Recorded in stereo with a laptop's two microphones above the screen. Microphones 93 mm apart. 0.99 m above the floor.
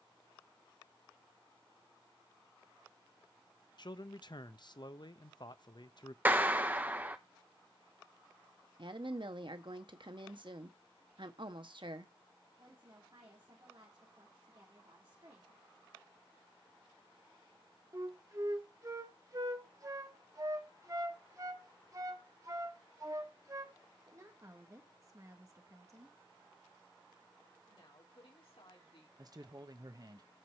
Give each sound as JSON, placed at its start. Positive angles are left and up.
{"t": 3.8, "sound": "a man speaking", "side_deg": 50, "distance_m": 0.7}
{"t": 6.2, "sound": "a clap", "side_deg": -20, "distance_m": 0.7}
{"t": 8.8, "sound": "a woman speaking", "side_deg": -60, "distance_m": 1.1}
{"t": 12.6, "sound": "a woman speaking", "side_deg": -50, "distance_m": 1.9}
{"t": 17.9, "sound": "a flute", "side_deg": -35, "distance_m": 0.7}
{"t": 24.1, "sound": "a woman speaking", "side_deg": -35, "distance_m": 1.4}
{"t": 27.7, "sound": "a woman speaking", "side_deg": 75, "distance_m": 3.0}
{"t": 29.2, "sound": "a man speaking", "side_deg": -45, "distance_m": 0.9}